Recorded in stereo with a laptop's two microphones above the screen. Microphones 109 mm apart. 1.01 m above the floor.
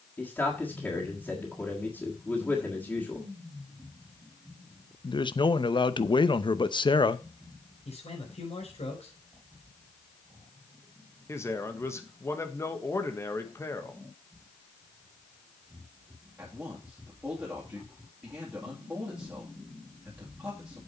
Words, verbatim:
He stopped his carriage and said to Koremitsu, who was with him as usual, "There's no one allowed to wait on her but Sarah." He swam a few more strokes. His errand was one of no ordinary peril. At once, the folded object began to unfold itself and to puff itself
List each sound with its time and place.
0.2 s a man speaking: 20° left (ahead or behind), 1.7 m
5.0 s a man speaking: 45° left (ahead or behind), 0.7 m
7.8 s a man speaking: 75° left (ahead or behind), 4.5 m
11.3 s a man speaking: 25° left (ahead or behind), 1.1 m
16.4 s a man speaking: 20° right (ahead or behind), 2.0 m